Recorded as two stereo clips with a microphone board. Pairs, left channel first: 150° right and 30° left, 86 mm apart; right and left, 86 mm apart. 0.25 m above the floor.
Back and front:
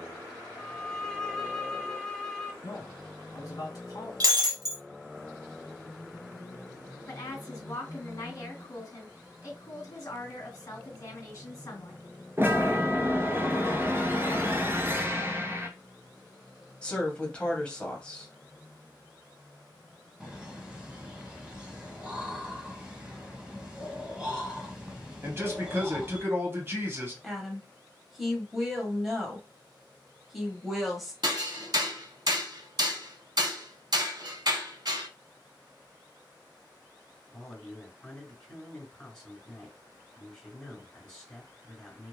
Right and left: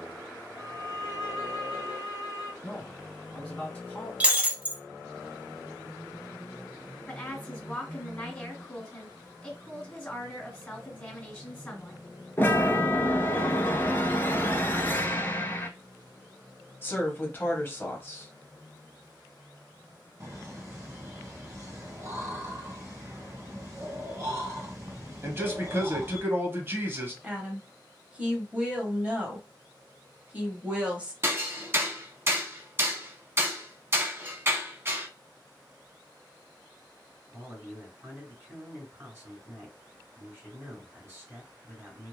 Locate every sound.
0.6 s a violin: 125° left, 0.9 m
2.6 s a man speaking: 160° right, 1.9 m
4.2 s breaking glass: 20° left, 0.8 m
7.1 s a woman speaking: 160° right, 2 m
12.4 s a chime: 30° right, 0.7 m
16.8 s a woman speaking: 90° right, 1.0 m
20.2 s laughter: 100° left, 1.5 m
25.2 s a man speaking: 55° left, 1.2 m
27.2 s a woman speaking: 115° left, 1.0 m
31.2 s hammering: 35° left, 0.8 m
37.3 s a man speaking: 145° left, 2 m